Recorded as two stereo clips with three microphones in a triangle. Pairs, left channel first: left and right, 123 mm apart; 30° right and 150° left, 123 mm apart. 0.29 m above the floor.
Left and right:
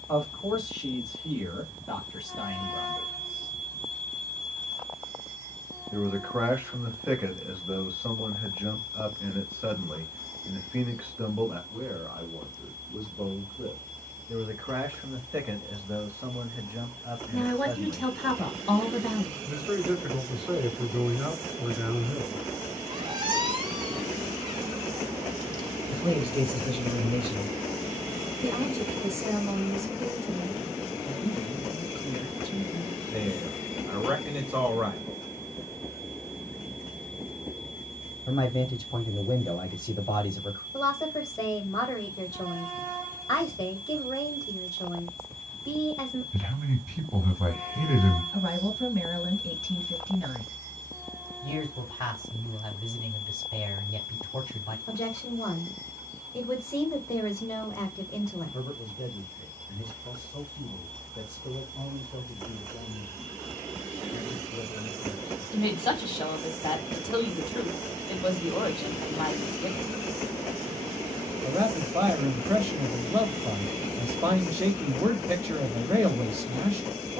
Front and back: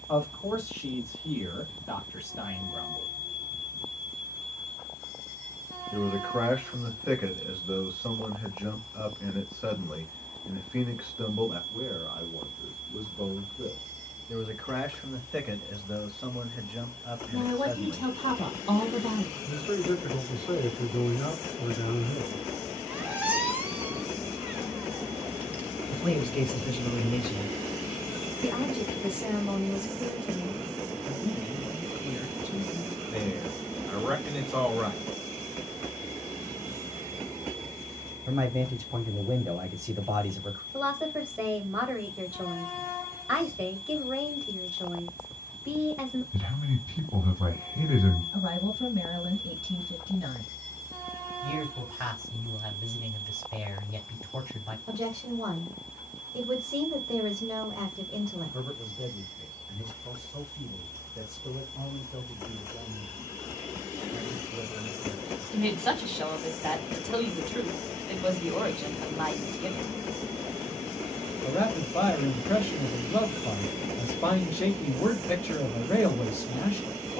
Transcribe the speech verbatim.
Of course she's here, Doctor Stein grumbled. There was a crash from the thicket as though someone had jumped up in it suddenly, and the phoenix stumbled out. Where, I wondered, was Bone Cliff? There was a crash from the thicket as though someone had jumped up in it suddenly. Now I want you to tell Papa all about it. It's very difficult to say if we're going up or downhill. The flames gave sufficient illumination. The object of the ceremony was clear to me. It wasn't clear to me. There. I reckon it's all right. From my vantage point in the window, I could see the bodies of her... Philosophers say, moderate your joys. I say, give rein to your joys. Be as... And how many people have I hated in... Arrival from Maryland, eighteen fifty-nine. Years will pass and you will have visiting of despair and yet be tortured by... Objection one. It would seem that there is no active intellect. Herbert was deadly pale, and his pulse so feeble that Spilett only felt it beat at one rhythm. He made such a show of it that, to tell you the truth, it was the origin of my misgiving. A rapid-fire impression of a glove fight, a spine-shaking word picture of a railway smash,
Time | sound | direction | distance
0.1 | a man speaking | 45° left | 1.6 m
5.9 | a man speaking | 145° right | 1.1 m
11.7 | a man speaking | 160° right | 1.1 m
14.3 | a man speaking | 125° right | 0.9 m
17.3 | a woman speaking | 5° left | 2 m
19.5 | a man speaking | 15° right | 1.2 m
22.9 | a squeak | 135° right | 0.9 m
25.9 | a man speaking | 115° right | 2.0 m
28.4 | a woman speaking | 135° right | 1.1 m
31.1 | a man speaking | 75° left | 1.7 m
33.1 | a man speaking | 135° right | 1.0 m
38.3 | a man speaking | 105° left | 1.2 m
40.7 | a woman speaking | 90° left | 1.6 m
46.3 | a man speaking | 175° right | 2 m
48.3 | a woman speaking | 10° left | 2 m
51.4 | a man speaking | 50° left | 2 m
54.9 | a woman speaking | 130° left | 1.1 m
58.5 | a man speaking | 65° left | 1.4 m
65.5 | a woman speaking | 50° left | 2.0 m
71.4 | a man speaking | 70° right | 0.9 m